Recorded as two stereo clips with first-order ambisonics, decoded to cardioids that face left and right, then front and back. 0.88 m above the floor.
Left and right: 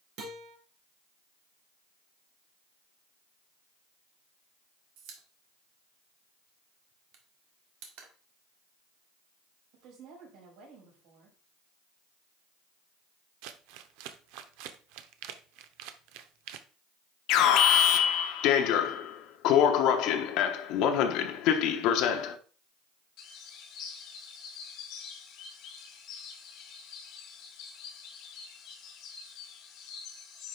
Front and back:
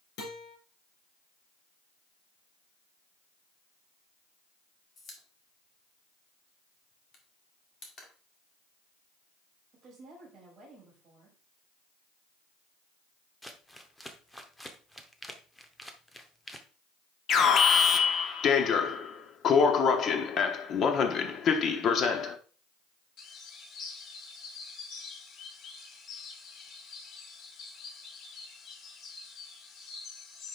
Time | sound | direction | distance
0.2 | a guitar | 45° right | 3 m
5.0 | a pop | 65° right | 1.9 m
9.7 | a woman speaking | 110° right | 5 m
13.4 | crumpling | 85° right | 0.8 m
17.3 | an alarm | 55° left | 1.0 m
23.2 | a bird | 50° left | 2.5 m